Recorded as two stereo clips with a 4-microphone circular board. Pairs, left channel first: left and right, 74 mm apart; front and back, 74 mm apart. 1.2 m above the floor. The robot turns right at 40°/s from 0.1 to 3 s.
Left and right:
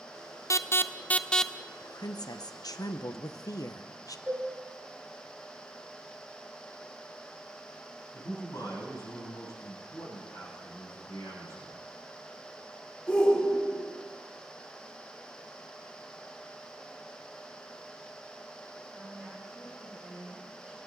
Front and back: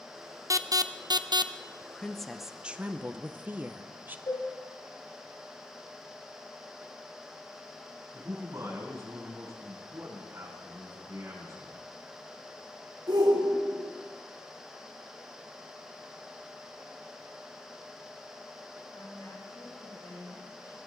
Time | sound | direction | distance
0.5 | an alarm | 135° left | 0.5 m
1.8 | a woman speaking | 70° left | 0.8 m
4.3 | a cowbell | 5° right | 5 m
8.1 | a man speaking | 135° left | 9 m
13.1 | a shout | 165° left | 3 m
18.9 | a woman speaking | 15° right | 6.5 m